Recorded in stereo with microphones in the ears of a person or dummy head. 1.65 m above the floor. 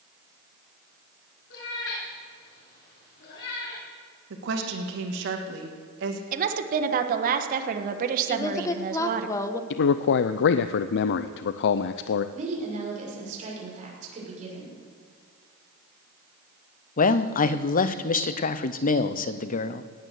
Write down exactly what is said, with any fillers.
The question came sharply, as It must have been about the last effort of a British submarine Elizabeth in those waters. Blackwell. It would require a great effort of memory to recall my exploration. Many analogous and striking facts could be given. Well, I have left Mister Trafford's mill, said the girl.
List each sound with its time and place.
1.5 s a cat meowing: 70° left (ahead or behind), 4.5 m; by 3.8 s 65° left (ahead or behind), 5.5 m
4.3 s a woman speaking: 75° right (ahead or behind), 2 m
6.3 s a woman speaking: 55° right (ahead or behind), 1.3 m
8.3 s a woman speaking: 20° left (ahead or behind), 1.2 m
9.7 s a man speaking: 70° left (ahead or behind), 0.5 m
12.3 s a woman speaking: 45° right (ahead or behind), 6 m
17.0 s a man speaking: 50° left (ahead or behind), 0.7 m